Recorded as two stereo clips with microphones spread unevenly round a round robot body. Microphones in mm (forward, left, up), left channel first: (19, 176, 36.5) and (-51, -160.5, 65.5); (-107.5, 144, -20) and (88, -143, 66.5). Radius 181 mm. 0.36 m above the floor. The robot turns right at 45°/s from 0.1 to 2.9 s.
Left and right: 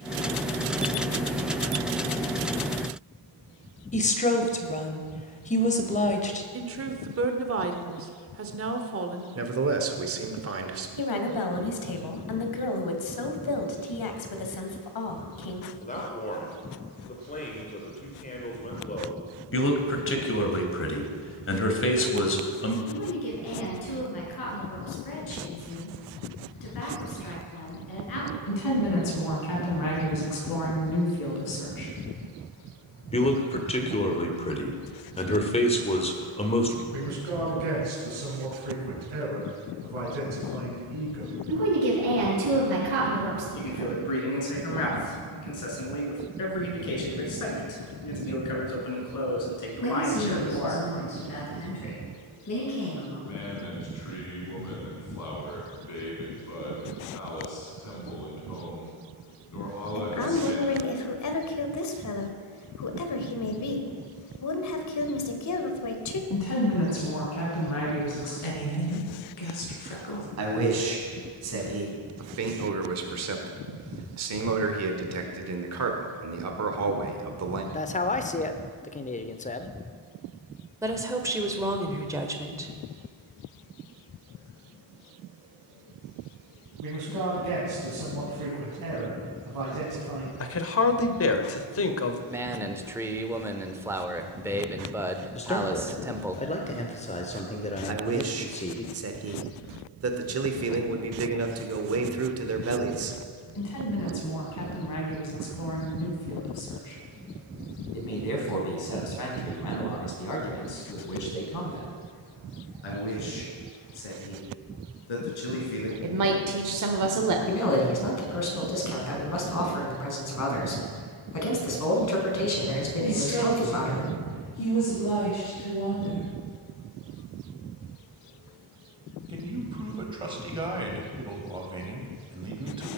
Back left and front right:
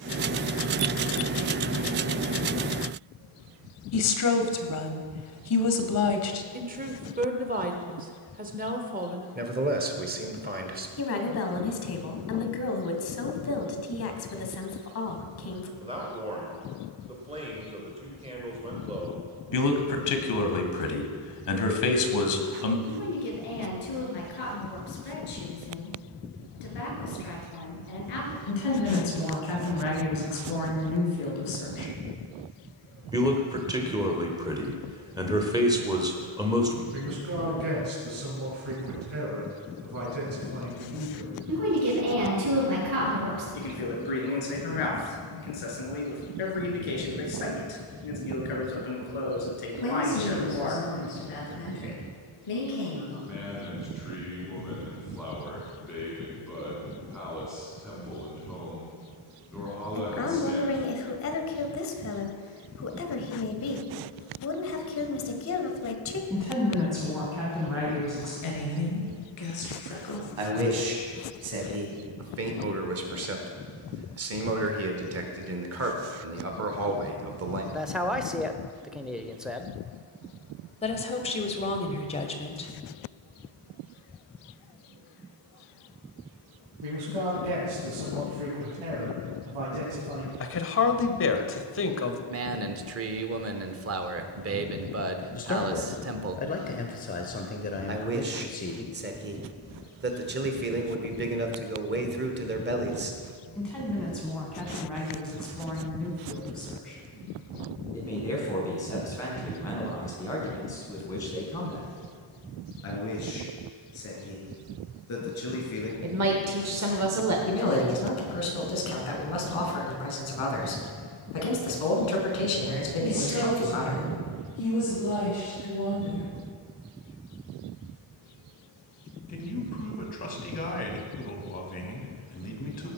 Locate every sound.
3.9 s a woman speaking: 140° left, 1.7 m
6.5 s a woman speaking: 125° right, 1.3 m
9.3 s a man speaking: 125° right, 1.4 m
11.0 s a woman speaking: 85° left, 1.9 m
15.8 s a man speaking: 25° left, 1.7 m
19.5 s a man speaking: 125° left, 2.0 m
22.9 s a woman speaking: 105° left, 4.5 m
28.5 s a woman speaking: 105° left, 4.5 m
33.1 s a man speaking: 40° left, 1.5 m
36.9 s a man speaking: 110° right, 5.5 m
41.5 s a woman speaking: 95° right, 5 m
43.5 s a man speaking: 110° left, 4.5 m
49.8 s a woman speaking: 125° left, 6 m
53.2 s a man speaking: 35° left, 4 m
60.0 s a woman speaking: 95° left, 1.4 m
66.3 s a woman speaking: 40° left, 3.5 m
68.4 s a woman speaking: 90° left, 4.5 m
70.4 s a man speaking: 55° right, 3.5 m
72.2 s a man speaking: 100° right, 1.5 m
77.7 s a man speaking: 60° left, 0.8 m
80.8 s a woman speaking: 175° left, 1.5 m
86.8 s a man speaking: 70° right, 3 m
90.4 s a man speaking: 105° left, 1.3 m
92.3 s a man speaking: 15° right, 1.0 m
95.3 s a man speaking: 130° left, 1.1 m
97.9 s a man speaking: 120° right, 1.5 m
103.5 s a woman speaking: 40° left, 3.5 m
107.9 s a man speaking: 50° left, 4 m
112.8 s a man speaking: 80° left, 4.5 m
116.0 s a woman speaking: 100° right, 1.2 m
117.5 s a man speaking: 120° left, 3.5 m
123.0 s a woman speaking: 100° left, 6 m
129.3 s a man speaking: straight behind, 2.5 m